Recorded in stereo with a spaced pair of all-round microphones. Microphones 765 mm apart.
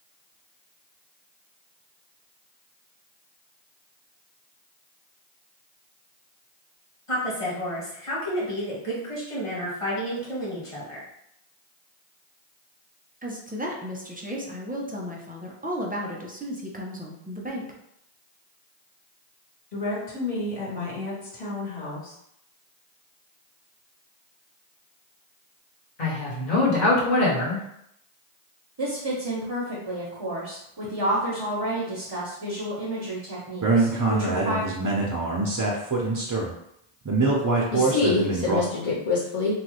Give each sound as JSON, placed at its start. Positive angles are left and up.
{"t": 7.1, "sound": "a woman speaking", "side_deg": 45, "distance_m": 1.3}
{"t": 13.2, "sound": "a woman speaking", "side_deg": -15, "distance_m": 0.5}
{"t": 19.7, "sound": "a woman speaking", "side_deg": 65, "distance_m": 1.6}
{"t": 26.0, "sound": "a man speaking", "side_deg": 75, "distance_m": 1.3}
{"t": 28.8, "sound": "a woman speaking", "side_deg": -35, "distance_m": 0.7}
{"t": 33.6, "sound": "a man speaking", "side_deg": -30, "distance_m": 0.5}
{"t": 37.7, "sound": "a woman speaking", "side_deg": 85, "distance_m": 1.3}